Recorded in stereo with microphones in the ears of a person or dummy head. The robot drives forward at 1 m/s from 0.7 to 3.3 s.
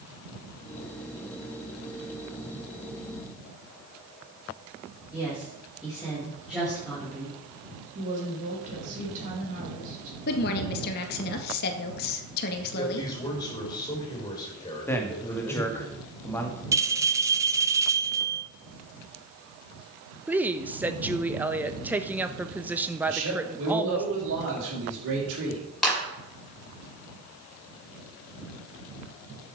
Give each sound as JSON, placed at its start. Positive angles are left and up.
{"t": 5.1, "sound": "a woman speaking", "side_deg": 0, "distance_m": 6.0}
{"t": 8.0, "sound": "a woman speaking", "side_deg": -45, "distance_m": 6.0}
{"t": 10.3, "sound": "a woman speaking", "side_deg": 55, "distance_m": 1.8}
{"t": 12.8, "sound": "a man speaking", "side_deg": 20, "distance_m": 4.5}
{"t": 14.9, "sound": "a man speaking", "side_deg": 15, "distance_m": 1.9}
{"t": 16.7, "sound": "a bell", "side_deg": -10, "distance_m": 0.7}
{"t": 20.3, "sound": "a woman speaking", "side_deg": -10, "distance_m": 0.9}
{"t": 23.1, "sound": "a man speaking", "side_deg": -65, "distance_m": 4.0}
{"t": 25.8, "sound": "a clap", "side_deg": 0, "distance_m": 5.5}